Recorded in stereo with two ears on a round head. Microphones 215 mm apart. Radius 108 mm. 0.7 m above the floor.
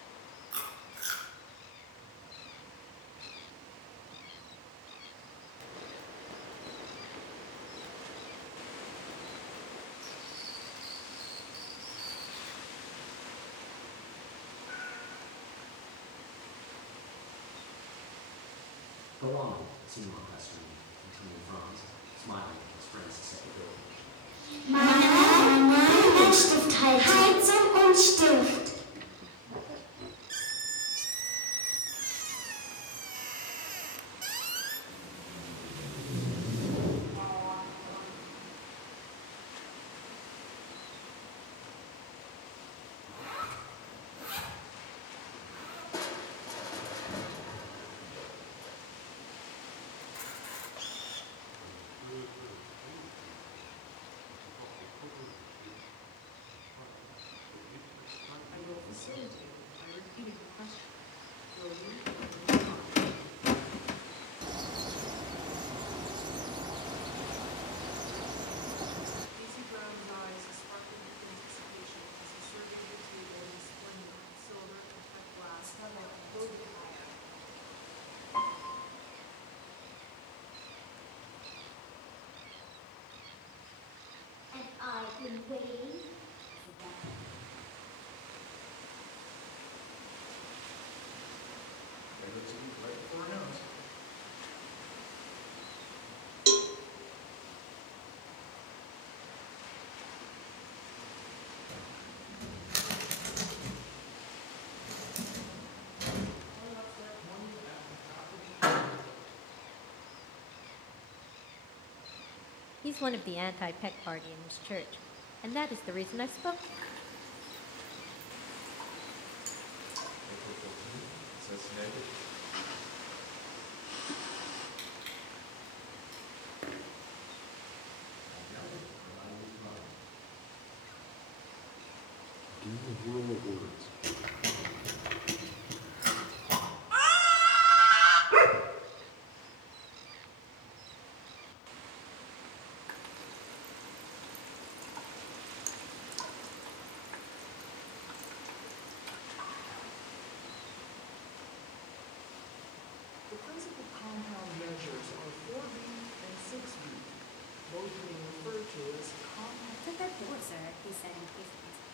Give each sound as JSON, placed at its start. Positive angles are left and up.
{"t": 0.5, "sound": "chewing", "side_deg": -40, "distance_m": 4.0}
{"t": 5.6, "sound": "a pop", "side_deg": -25, "distance_m": 3.0}
{"t": 10.0, "sound": "cutlery clinking", "side_deg": -40, "distance_m": 2.5}
{"t": 14.7, "sound": "a cat meowing", "side_deg": 10, "distance_m": 3.5}
{"t": 19.2, "sound": "a man speaking", "side_deg": -55, "distance_m": 2.0}
{"t": 23.8, "sound": "a cupboard door", "side_deg": -65, "distance_m": 3.0}
{"t": 28.9, "sound": "a squeak", "side_deg": -35, "distance_m": 1.0}
{"t": 34.9, "sound": "tape being pulled", "side_deg": -50, "distance_m": 5.0}
{"t": 37.1, "sound": "a sliding door", "side_deg": -35, "distance_m": 1.0}
{"t": 43.1, "sound": "a zipper", "side_deg": -5, "distance_m": 7.0}
{"t": 45.9, "sound": "crushing", "side_deg": 15, "distance_m": 1.5}
{"t": 50.0, "sound": "a camera shutter", "side_deg": 15, "distance_m": 3.0}
{"t": 51.6, "sound": "a man speaking", "side_deg": -75, "distance_m": 2.0}
{"t": 58.5, "sound": "a woman speaking", "side_deg": 70, "distance_m": 3.0}
{"t": 62.1, "sound": "a rattle", "side_deg": 30, "distance_m": 0.8}
{"t": 64.4, "sound": "a bird", "side_deg": -15, "distance_m": 0.5}
{"t": 69.4, "sound": "a woman speaking", "side_deg": -65, "distance_m": 2.0}
{"t": 75.6, "sound": "a woman speaking", "side_deg": -75, "distance_m": 4.0}
{"t": 78.3, "sound": "a piano", "side_deg": 15, "distance_m": 2.0}
{"t": 84.5, "sound": "a woman speaking", "side_deg": -15, "distance_m": 5.5}
{"t": 87.0, "sound": "a cupboard door", "side_deg": -75, "distance_m": 5.5}
{"t": 92.1, "sound": "a man speaking", "side_deg": 60, "distance_m": 4.0}
{"t": 96.5, "sound": "a cowbell", "side_deg": -65, "distance_m": 1.1}
{"t": 101.7, "sound": "a cupboard door", "side_deg": -40, "distance_m": 2.5}
{"t": 106.5, "sound": "a man speaking", "side_deg": -20, "distance_m": 5.0}
{"t": 108.6, "sound": "a door slam", "side_deg": -10, "distance_m": 6.5}
{"t": 112.8, "sound": "a woman speaking", "side_deg": 5, "distance_m": 0.7}
{"t": 116.6, "sound": "a running tap", "side_deg": -85, "distance_m": 3.0}
{"t": 120.2, "sound": "a man speaking", "side_deg": -45, "distance_m": 3.5}
{"t": 122.1, "sound": "breathing", "side_deg": 30, "distance_m": 5.5}
{"t": 124.8, "sound": "crushing", "side_deg": -80, "distance_m": 7.0}
{"t": 126.6, "sound": "a dropped coin", "side_deg": -30, "distance_m": 0.9}
{"t": 128.2, "sound": "a man speaking", "side_deg": -80, "distance_m": 8.5}
{"t": 132.5, "sound": "a man speaking", "side_deg": 5, "distance_m": 1.7}
{"t": 134.0, "sound": "chewing", "side_deg": -35, "distance_m": 2.0}
{"t": 136.9, "sound": "a scream", "side_deg": -60, "distance_m": 2.5}
{"t": 138.3, "sound": "a dog barking", "side_deg": -50, "distance_m": 1.3}
{"t": 142.9, "sound": "a running tap", "side_deg": -70, "distance_m": 1.0}
{"t": 149.4, "sound": "a splash", "side_deg": 10, "distance_m": 6.5}
{"t": 153.3, "sound": "a woman speaking", "side_deg": 0, "distance_m": 2.5}
{"t": 159.8, "sound": "a woman speaking", "side_deg": 30, "distance_m": 1.6}